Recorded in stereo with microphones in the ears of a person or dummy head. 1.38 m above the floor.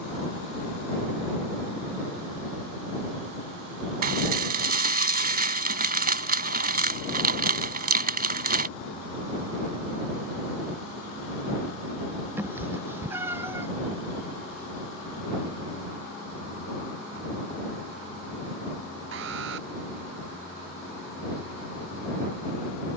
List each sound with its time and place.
4.0 s dishes clattering: 50° right (ahead or behind)
12.4 s a cat meowing: 15° right (ahead or behind)
19.1 s an alarm: 70° right (ahead or behind)